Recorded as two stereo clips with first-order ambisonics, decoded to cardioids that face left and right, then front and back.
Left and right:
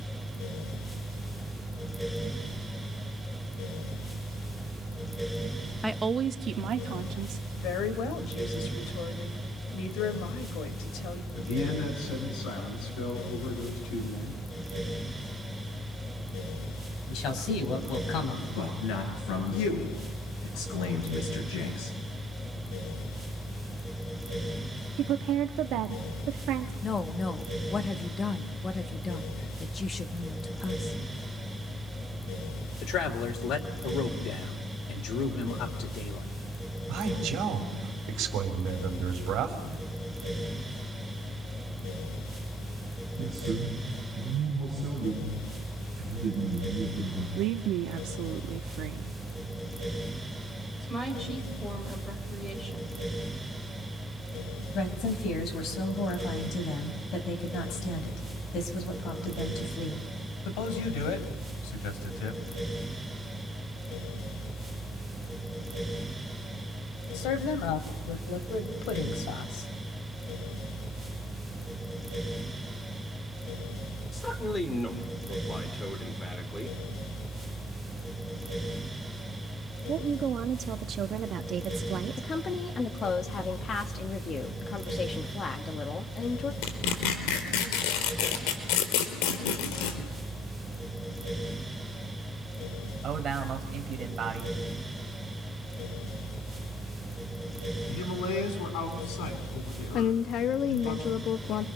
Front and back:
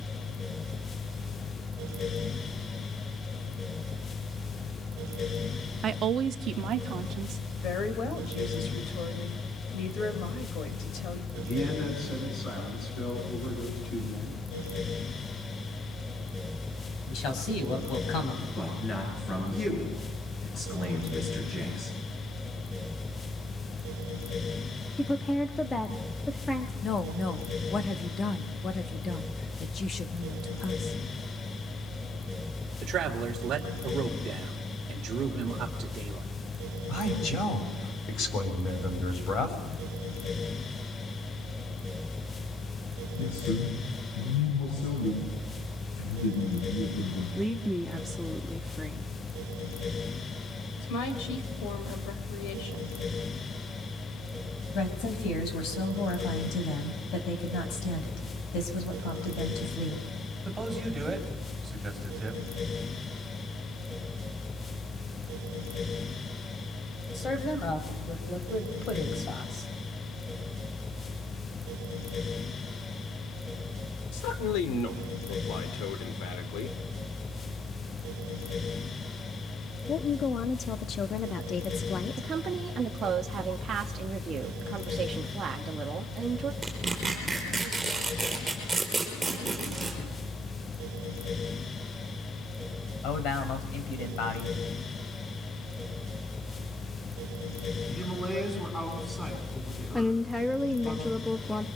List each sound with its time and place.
5.8 s a woman speaking: 175° right, 0.5 m; by 7.5 s 130° right, 1.6 m
7.5 s a woman speaking: 50° left, 2.5 m
11.3 s a man speaking: 60° left, 8 m
17.1 s a man speaking: 45° left, 4.5 m
18.5 s a man speaking: 65° left, 8 m
25.0 s a woman speaking: 80° right, 0.8 m
26.8 s a woman speaking: 35° left, 0.9 m
32.8 s a man speaking: 125° left, 1.9 m
36.9 s a man speaking: 55° right, 4 m
43.2 s a man speaking: 20° right, 6 m
47.4 s a woman speaking: 90° right, 0.8 m
50.8 s a woman speaking: 5° left, 4 m
54.7 s a woman speaking: 40° left, 4 m
60.5 s a man speaking: 100° left, 4 m
67.1 s a woman speaking: 70° left, 3 m
74.1 s a man speaking: 10° left, 2.5 m
79.9 s a woman speaking: 50° right, 0.6 m
82.2 s a woman speaking: 140° left, 1.0 m
86.6 s tearing paper: 95° left, 4 m
93.0 s a man speaking: 35° right, 3.5 m
97.9 s a man speaking: 80° left, 7 m
99.9 s a woman speaking: 85° left, 0.6 m